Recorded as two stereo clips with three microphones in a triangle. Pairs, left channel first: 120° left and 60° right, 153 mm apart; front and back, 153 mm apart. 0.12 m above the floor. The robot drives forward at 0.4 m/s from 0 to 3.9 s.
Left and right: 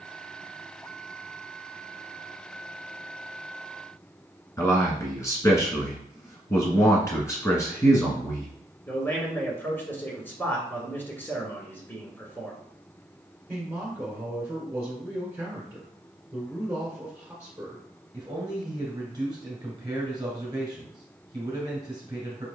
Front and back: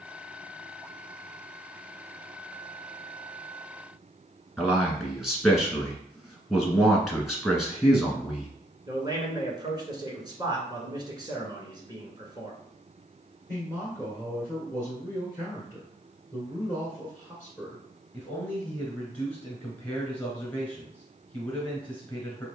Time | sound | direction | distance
4.6 | a man speaking | 95° left | 1.5 m
8.9 | a man speaking | straight behind | 1.5 m
13.5 | a man speaking | 120° right | 1.9 m
18.1 | a man speaking | 70° right | 1.5 m